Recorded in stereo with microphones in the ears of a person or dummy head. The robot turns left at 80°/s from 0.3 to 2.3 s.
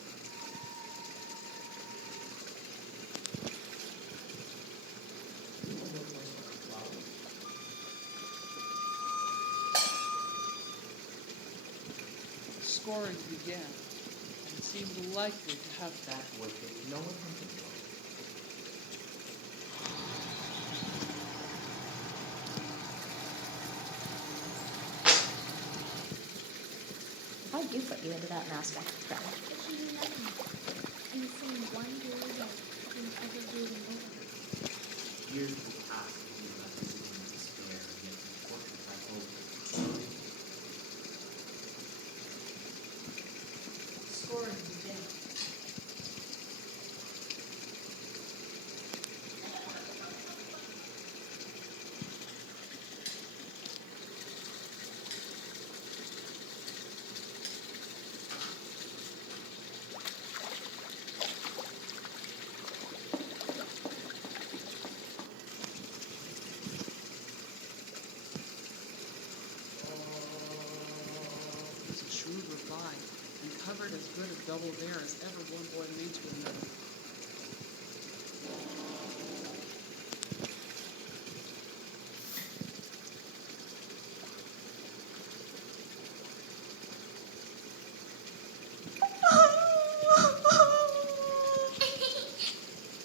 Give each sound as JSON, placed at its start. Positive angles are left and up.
{"t": 5.6, "sound": "a man speaking", "side_deg": 60, "distance_m": 6.0}
{"t": 7.4, "sound": "a flute", "side_deg": 60, "distance_m": 2.5}
{"t": 9.7, "sound": "breaking glass", "side_deg": -20, "distance_m": 3.0}
{"t": 12.6, "sound": "a woman speaking", "side_deg": 15, "distance_m": 0.7}
{"t": 16.1, "sound": "a man speaking", "side_deg": -5, "distance_m": 1.5}
{"t": 19.6, "sound": "a bird", "side_deg": 10, "distance_m": 1.9}
{"t": 25.1, "sound": "a clap", "side_deg": -5, "distance_m": 1.1}
{"t": 27.4, "sound": "a woman speaking", "side_deg": -15, "distance_m": 0.8}
{"t": 29.5, "sound": "a woman speaking", "side_deg": -70, "distance_m": 0.6}
{"t": 35.2, "sound": "a man speaking", "side_deg": -90, "distance_m": 1.8}
{"t": 39.6, "sound": "a door slam", "side_deg": 65, "distance_m": 6.0}
{"t": 44.0, "sound": "a woman speaking", "side_deg": -15, "distance_m": 3.0}
{"t": 45.4, "sound": "a camera shutter", "side_deg": 70, "distance_m": 4.5}
{"t": 49.4, "sound": "a cough", "side_deg": -45, "distance_m": 1.8}
{"t": 53.0, "sound": "scissors", "side_deg": 30, "distance_m": 1.7}
{"t": 58.3, "sound": "a cupboard door", "side_deg": 75, "distance_m": 5.5}
{"t": 62.8, "sound": "knocking", "side_deg": 15, "distance_m": 1.1}
{"t": 69.8, "sound": "singing", "side_deg": 65, "distance_m": 5.5}
{"t": 71.8, "sound": "a woman speaking", "side_deg": 65, "distance_m": 0.8}
{"t": 78.3, "sound": "tape being pulled", "side_deg": -5, "distance_m": 1.5}
{"t": 82.1, "sound": "a whoosh", "side_deg": 70, "distance_m": 3.0}
{"t": 89.0, "sound": "crying", "side_deg": -65, "distance_m": 0.6}
{"t": 91.8, "sound": "a giggle", "side_deg": -80, "distance_m": 1.3}